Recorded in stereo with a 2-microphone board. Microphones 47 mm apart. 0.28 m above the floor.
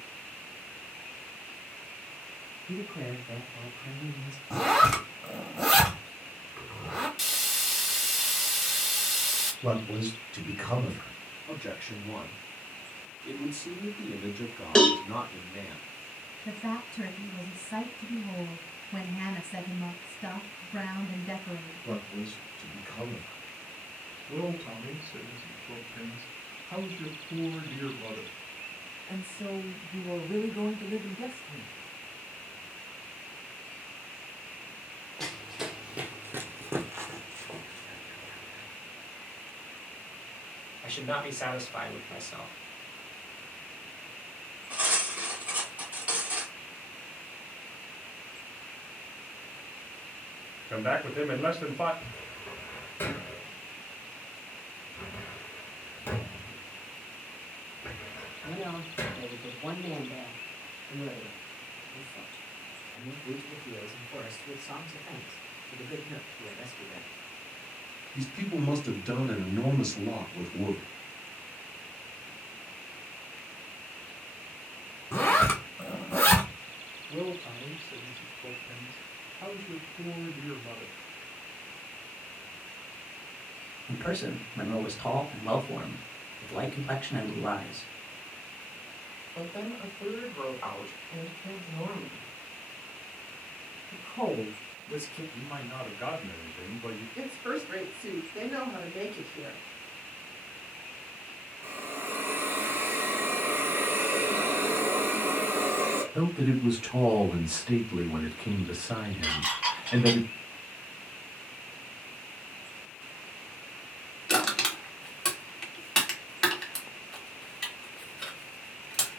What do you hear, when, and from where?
2.7 s a man speaking: 25° right (ahead or behind), 1.3 m
4.5 s a zipper: centre (ahead or behind), 1.0 m
7.2 s frying: centre (ahead or behind), 0.7 m
9.6 s a man speaking: 25° right (ahead or behind), 0.9 m
11.5 s a man speaking: 40° left (ahead or behind), 1.9 m
14.8 s a cowbell: 15° left (ahead or behind), 0.8 m
16.4 s a woman speaking: 25° left (ahead or behind), 1.7 m
21.8 s a man speaking: 20° left (ahead or behind), 1.0 m
24.3 s a man speaking: 35° right (ahead or behind), 1.6 m
29.1 s a woman speaking: 40° right (ahead or behind), 1.7 m
35.2 s running footsteps: 10° left (ahead or behind), 0.6 m; by 38.7 s 75° right (ahead or behind), 1.5 m
40.8 s a man speaking: 30° left (ahead or behind), 1.8 m
44.7 s cutlery clinking: 35° right (ahead or behind), 1.4 m
50.7 s a man speaking: 10° right (ahead or behind), 1.0 m
52.0 s a cupboard door: 55° left (ahead or behind), 0.9 m
58.4 s a woman speaking: 30° left (ahead or behind), 1.5 m
62.9 s a man speaking: 20° right (ahead or behind), 1.6 m
68.1 s a man speaking: 15° left (ahead or behind), 1.3 m
75.1 s a zipper: 55° left (ahead or behind), 1.0 m
77.1 s a man speaking: 45° right (ahead or behind), 1.8 m
83.9 s a man speaking: 35° left (ahead or behind), 1.2 m
89.3 s a woman speaking: 30° left (ahead or behind), 1.8 m
93.9 s a woman speaking: 50° left (ahead or behind), 1.9 m
95.3 s a man speaking: 30° left (ahead or behind), 1.7 m
97.2 s a woman speaking: 20° right (ahead or behind), 1.4 m
101.6 s a hiss: 60° right (ahead or behind), 0.6 m
106.1 s a man speaking: 10° right (ahead or behind), 1.1 m
109.2 s dishes clattering: 30° right (ahead or behind), 1.8 m
114.3 s crushing: 10° left (ahead or behind), 1.0 m